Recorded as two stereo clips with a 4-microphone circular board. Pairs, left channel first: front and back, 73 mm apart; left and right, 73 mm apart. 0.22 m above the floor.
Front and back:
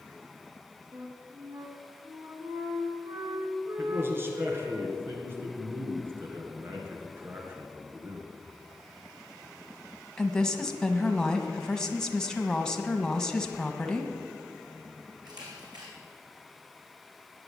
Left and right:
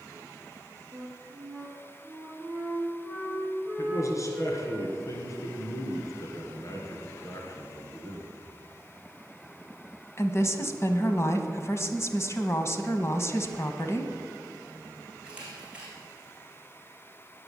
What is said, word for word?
It was especially things that moved that had magic attraction from within. And this has been her life ever since Mister Rossiter lost his property?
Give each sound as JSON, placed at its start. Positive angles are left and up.
{"t": 0.9, "sound": "a flute", "azimuth_deg": -175, "distance_m": 3.0}
{"t": 3.8, "sound": "a man speaking", "azimuth_deg": 130, "distance_m": 3.0}
{"t": 10.2, "sound": "a woman speaking", "azimuth_deg": 75, "distance_m": 1.4}
{"t": 15.2, "sound": "a camera shutter", "azimuth_deg": -165, "distance_m": 3.0}